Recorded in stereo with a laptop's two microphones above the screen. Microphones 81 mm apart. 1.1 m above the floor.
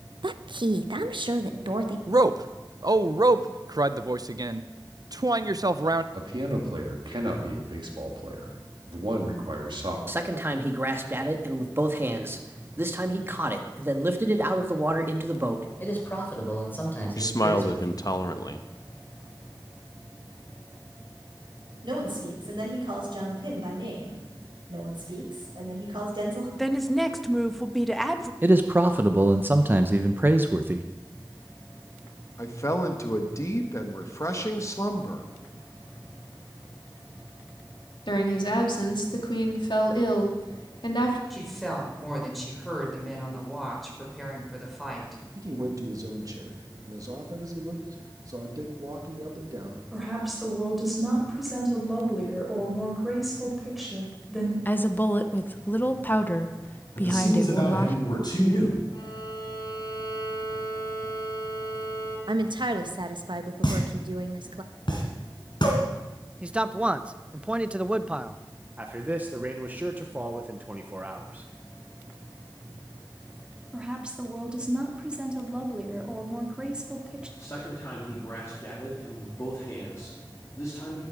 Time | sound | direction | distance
0.2 | a woman speaking | 75° right (ahead or behind) | 0.5 m
2.1 | a man speaking | 50° right (ahead or behind) | 0.5 m
6.1 | a man speaking | 75° right (ahead or behind) | 2.5 m
10.1 | a man speaking | 25° right (ahead or behind) | 1.6 m
15.8 | a man speaking | 25° left (ahead or behind) | 3.5 m
17.2 | a man speaking | 50° left (ahead or behind) | 1.0 m
21.8 | a woman speaking | 75° right (ahead or behind) | 5.5 m
26.6 | a woman speaking | 5° left (ahead or behind) | 1.2 m
28.4 | a man speaking | 25° right (ahead or behind) | 0.8 m
32.4 | a man speaking | 35° left (ahead or behind) | 1.2 m
38.1 | a woman speaking | 70° left (ahead or behind) | 2 m
41.3 | a woman speaking | centre (ahead or behind) | 5 m
45.4 | a man speaking | 50° right (ahead or behind) | 2.0 m
49.9 | a woman speaking | centre (ahead or behind) | 4 m
54.6 | a woman speaking | 20° left (ahead or behind) | 0.7 m
57.0 | a man speaking | 60° left (ahead or behind) | 6.5 m
58.9 | a violin | 65° left (ahead or behind) | 2.5 m
62.3 | a woman speaking | 70° right (ahead or behind) | 1.0 m
63.6 | a pop | 65° left (ahead or behind) | 2.5 m
66.4 | a man speaking | 15° right (ahead or behind) | 0.7 m
68.8 | a man speaking | 20° right (ahead or behind) | 0.8 m
73.7 | a woman speaking | 10° right (ahead or behind) | 2 m
77.4 | a man speaking | 35° left (ahead or behind) | 2.5 m